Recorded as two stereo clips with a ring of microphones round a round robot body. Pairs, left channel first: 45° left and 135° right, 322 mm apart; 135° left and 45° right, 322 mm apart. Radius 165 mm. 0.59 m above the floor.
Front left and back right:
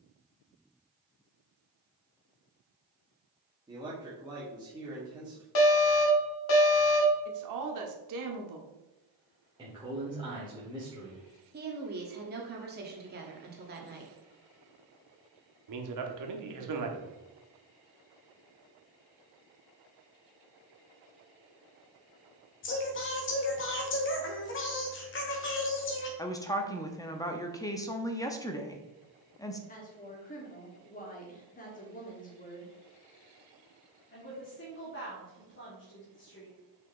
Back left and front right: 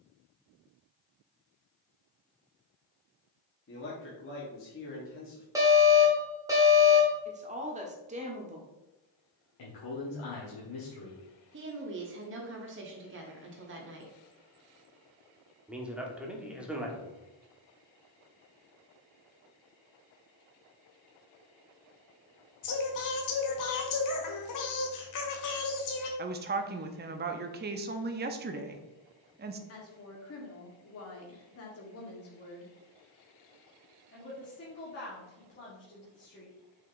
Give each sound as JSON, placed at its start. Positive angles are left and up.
{"t": 3.7, "sound": "a man speaking", "azimuth_deg": 155, "distance_m": 1.5}
{"t": 5.5, "sound": "an alarm", "azimuth_deg": 35, "distance_m": 1.7}
{"t": 7.2, "sound": "a woman speaking", "azimuth_deg": -110, "distance_m": 1.3}
{"t": 9.6, "sound": "a man speaking", "azimuth_deg": 150, "distance_m": 1.7}
{"t": 11.5, "sound": "a woman speaking", "azimuth_deg": -85, "distance_m": 1.4}
{"t": 15.7, "sound": "a man speaking", "azimuth_deg": -130, "distance_m": 1.2}
{"t": 22.6, "sound": "singing", "azimuth_deg": 100, "distance_m": 1.3}
{"t": 26.2, "sound": "a woman speaking", "azimuth_deg": -25, "distance_m": 0.6}
{"t": 29.7, "sound": "a woman speaking", "azimuth_deg": 105, "distance_m": 1.6}
{"t": 34.1, "sound": "a woman speaking", "azimuth_deg": 90, "distance_m": 1.8}